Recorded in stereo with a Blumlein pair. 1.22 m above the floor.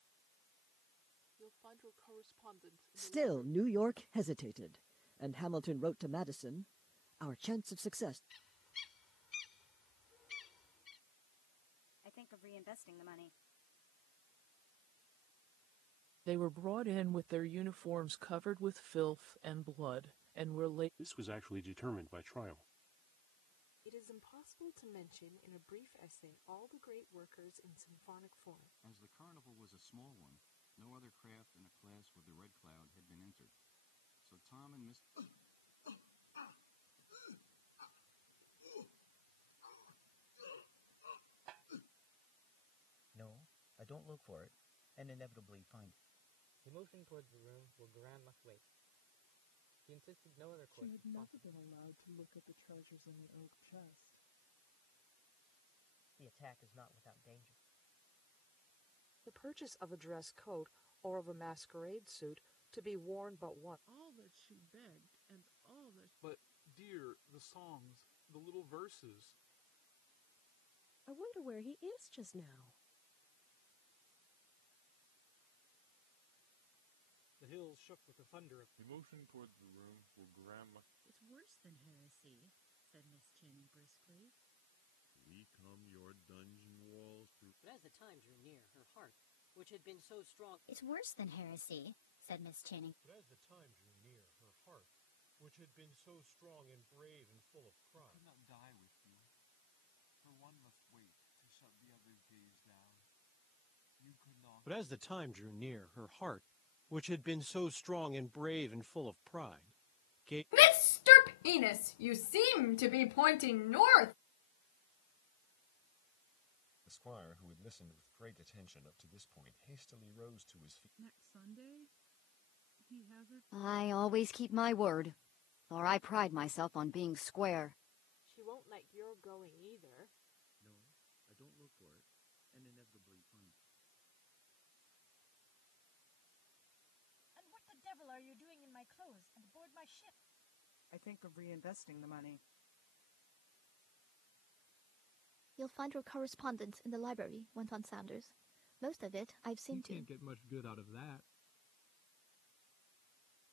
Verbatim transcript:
You'll find your correspondent. Still, New York hesitated, and Hamilton wrote to Madison, "Our chance of success." I think of reinvesting the money. They were brought in with their uniforms covered with filth and blood, and were laid. This was actually determined by trial. It is impossible to mention in a brief essay all the great workers in symphonic form. As the carnival was a small one, no other craft in a class with the Red Cloud had been entered. So Tom and Mister No, I don't look for it, and inevitably find it. He motioned towards the room where Garand must wait. He insisted no other course was possible. She had never been allowed to look at the treasures in the oak chest. The attack is not without danger. The purchase of a dress coat or of a masquerade suit to be worn but once. All that she begged and all that... But, dear, the songs, the little verses... I wonder where he is just now. The hills shook with the thunder of... He motioned towards the room where Grandma... It's worse than heresy, said Miss Cheney briskly. We come your dungeon walls through... But as the time drew near, her heart, which had been so strong... It's worse than heresy, said Miss Cheney. But as the time drew near, her heart, which had been so strong and brave and full of pride... I could not die with you, for one must wait to shut the other's gaze down. You could not... But as the time drew near, her heart, which had been so strong and brave and full of pride, gave... Mister Penis, you seem to be pointing north! The squire, who had listened with great attention up to this point, hastily rose to his feet. Next Sunday, he has it... I always keep my word, for I pride myself on being square. She won't like your going either. No, I don't look for it, and inevitably find it. And what the devil are you doing in my clothes and aboard my ship? I think of reinvesting the money. You'll find your correspondence in the library, went on Sanders. Most of it I've seen to. You can't get much good out of that.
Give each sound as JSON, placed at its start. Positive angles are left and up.
{"t": 1.4, "sound": "a woman speaking", "azimuth_deg": -15}
{"t": 3.0, "sound": "a man speaking", "azimuth_deg": -5}
{"t": 8.3, "sound": "a bird", "azimuth_deg": 20}
{"t": 12.1, "sound": "a woman speaking", "azimuth_deg": 55}
{"t": 16.3, "sound": "a woman speaking", "azimuth_deg": -35}
{"t": 21.0, "sound": "a man speaking", "azimuth_deg": -5}
{"t": 23.9, "sound": "a woman speaking", "azimuth_deg": 55}
{"t": 28.8, "sound": "a man speaking", "azimuth_deg": 20}
{"t": 35.2, "sound": "a shout", "azimuth_deg": 70}
{"t": 41.5, "sound": "a snare drum", "azimuth_deg": -35}
{"t": 43.1, "sound": "a man speaking", "azimuth_deg": 10}
{"t": 46.6, "sound": "a man speaking", "azimuth_deg": -40}
{"t": 50.7, "sound": "a woman speaking", "azimuth_deg": 70}
{"t": 56.2, "sound": "a man speaking", "azimuth_deg": 20}
{"t": 59.3, "sound": "a woman speaking", "azimuth_deg": -5}
{"t": 63.9, "sound": "a woman speaking", "azimuth_deg": -20}
{"t": 66.2, "sound": "a man speaking", "azimuth_deg": 45}
{"t": 71.1, "sound": "a woman speaking", "azimuth_deg": 15}
{"t": 77.4, "sound": "a man speaking", "azimuth_deg": 40}
{"t": 78.8, "sound": "a man speaking", "azimuth_deg": -60}
{"t": 81.0, "sound": "a woman speaking", "azimuth_deg": -20}
{"t": 85.2, "sound": "a man speaking", "azimuth_deg": 45}
{"t": 87.6, "sound": "a man speaking", "azimuth_deg": 40}
{"t": 90.7, "sound": "a woman speaking", "azimuth_deg": 65}
{"t": 93.0, "sound": "a man speaking", "azimuth_deg": -20}
{"t": 98.0, "sound": "a man speaking", "azimuth_deg": 50}
{"t": 104.7, "sound": "a man speaking", "azimuth_deg": 0}
{"t": 110.5, "sound": "a shout", "azimuth_deg": 50}
{"t": 116.9, "sound": "a man speaking", "azimuth_deg": 10}
{"t": 121.0, "sound": "a woman speaking", "azimuth_deg": -25}
{"t": 123.5, "sound": "a woman speaking", "azimuth_deg": 30}
{"t": 128.3, "sound": "a woman speaking", "azimuth_deg": 35}
{"t": 130.6, "sound": "a man speaking", "azimuth_deg": 0}
{"t": 137.4, "sound": "a woman speaking", "azimuth_deg": 15}
{"t": 140.9, "sound": "a woman speaking", "azimuth_deg": 60}
{"t": 145.6, "sound": "a woman speaking", "azimuth_deg": -15}
{"t": 149.7, "sound": "a man speaking", "azimuth_deg": 25}